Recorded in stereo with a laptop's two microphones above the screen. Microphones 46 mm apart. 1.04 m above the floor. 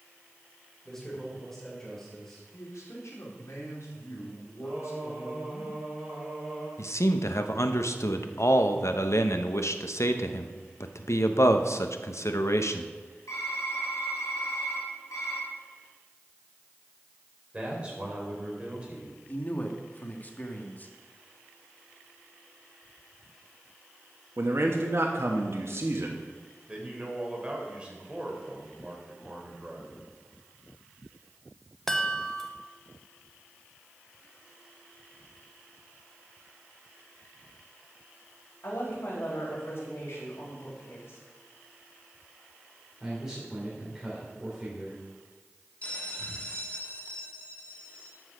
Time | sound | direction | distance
0.8 | a man speaking | 10° left (ahead or behind) | 1.9 m
2.5 | a man speaking | 75° left (ahead or behind) | 3.5 m
4.6 | singing | 25° right (ahead or behind) | 5.5 m
6.8 | a man speaking | 70° left (ahead or behind) | 0.9 m
13.3 | typing on a keyboard | 85° left | 3.5 m
17.5 | a man speaking | 25° right (ahead or behind) | 4.5 m
19.3 | a man speaking | 35° left (ahead or behind) | 1.6 m
24.4 | a man speaking | 60° right (ahead or behind) | 1.2 m
26.7 | a man speaking | 20° right (ahead or behind) | 3.5 m
31.9 | a chime | 10° left (ahead or behind) | 0.8 m
38.6 | a woman speaking | 60° left (ahead or behind) | 4.5 m
43.0 | a man speaking | 10° right (ahead or behind) | 4.5 m
45.8 | a bell | 30° left (ahead or behind) | 1.7 m